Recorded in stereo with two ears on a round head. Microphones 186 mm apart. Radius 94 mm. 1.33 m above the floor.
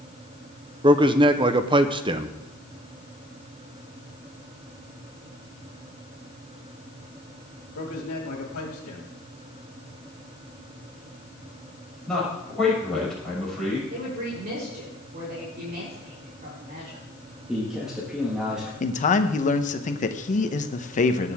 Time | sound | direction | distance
0.8 | a man speaking | 25° right (ahead or behind) | 0.8 m
7.8 | a man speaking | 90° left | 2.5 m
12.1 | a man speaking | centre (ahead or behind) | 6 m
13.9 | a woman speaking | 40° right (ahead or behind) | 4 m
17.5 | a man speaking | 5° right (ahead or behind) | 1.8 m
18.8 | a man speaking | 40° left (ahead or behind) | 0.9 m